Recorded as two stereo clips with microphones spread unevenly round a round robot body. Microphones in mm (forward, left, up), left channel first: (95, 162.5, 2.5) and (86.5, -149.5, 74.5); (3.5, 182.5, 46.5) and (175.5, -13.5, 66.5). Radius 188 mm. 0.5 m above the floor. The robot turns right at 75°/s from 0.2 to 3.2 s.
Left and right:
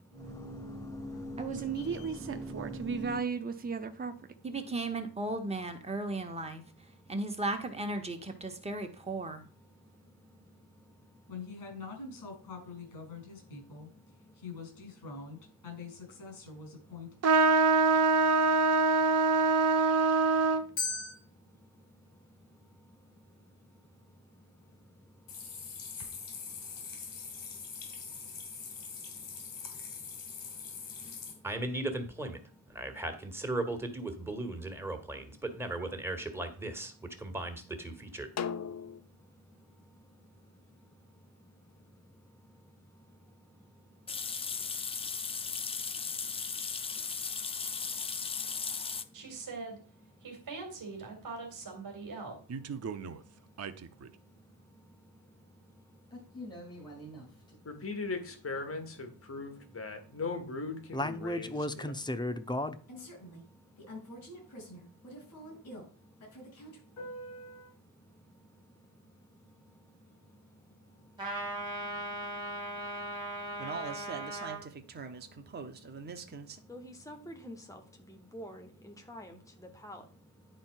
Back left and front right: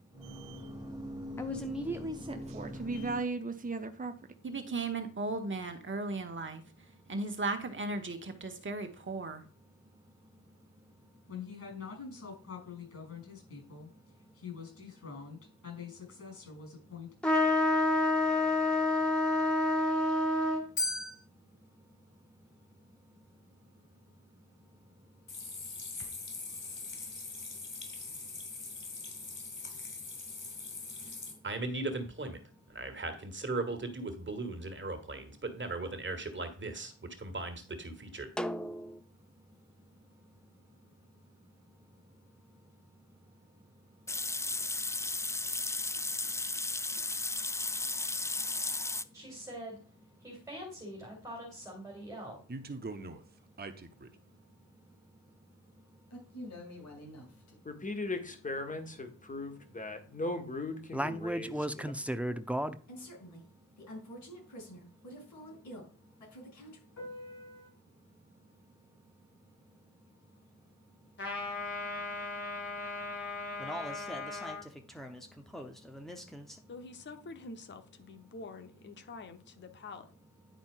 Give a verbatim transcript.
I was immediately sent for to be valued with the other property. He became an old man early in life, and his lack of energy kept us very poor. When he had not himself properly governed his people, he was dethroned, and a successor was appointed. I am in need of employment, and I have had considerable to do with balloons and aeroplanes, but never with an airship like this, which combines the two features. She said, he fancied I thought of somebody else. You two go north. I take Bridget. But you know me well enough. Repeated experiments have proved that no brood can Language was considered God. And certainly, the unfortunate prisoner would have fallen ill, but for the counter. When all is said, the scientific term is composed of a misconception. Though he suffered himself to be born in triumph to the palate.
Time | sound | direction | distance
1.4 | a woman speaking | 170° right | 0.7 m
4.4 | a woman speaking | 15° right | 1.4 m
11.3 | a woman speaking | 105° left | 6 m
17.2 | a trumpet | 145° right | 0.6 m
20.8 | a bell | 140° left | 5 m
25.3 | a running tap | 90° left | 3 m
31.4 | a man speaking | 5° right | 1.8 m
38.4 | a snare drum | 45° left | 0.6 m
44.1 | a running tap | 65° left | 0.5 m
49.1 | a woman speaking | 130° right | 2.5 m
52.5 | a man speaking | 70° right | 0.8 m
56.1 | a man speaking | 165° left | 3 m
57.6 | a man speaking | 80° left | 1.7 m
60.9 | a man speaking | 40° left | 0.8 m
62.9 | a woman speaking | 135° left | 5.5 m
67.0 | a piano | 115° left | 6 m
71.2 | a trumpet | 170° right | 1.9 m
73.6 | a man speaking | 145° right | 0.9 m
76.7 | a woman speaking | 155° left | 0.9 m